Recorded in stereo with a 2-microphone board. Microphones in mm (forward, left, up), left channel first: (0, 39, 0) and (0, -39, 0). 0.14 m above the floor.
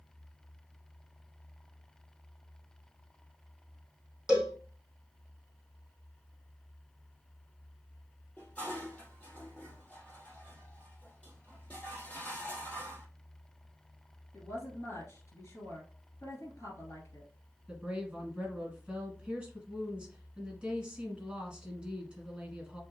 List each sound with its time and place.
4.3 s a cowbell: 5° right (ahead or behind), 3 m
8.4 s dishes clattering: 15° left (ahead or behind), 2.5 m
14.3 s a woman speaking: 40° left (ahead or behind), 2.0 m
17.7 s a woman speaking: 15° right (ahead or behind), 1.6 m